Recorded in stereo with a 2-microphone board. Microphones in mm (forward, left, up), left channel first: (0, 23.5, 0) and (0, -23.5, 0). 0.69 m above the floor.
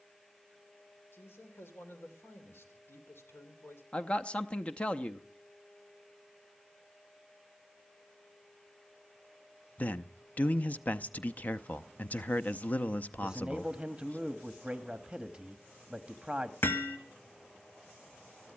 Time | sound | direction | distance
1.1 | a man speaking | 55° left (ahead or behind) | 3 m
3.9 | a man speaking | 25° left (ahead or behind) | 0.7 m
9.8 | a man speaking | 35° left (ahead or behind) | 0.6 m
13.2 | a man speaking | 15° right (ahead or behind) | 1.2 m
16.6 | hammering | 50° left (ahead or behind) | 1.6 m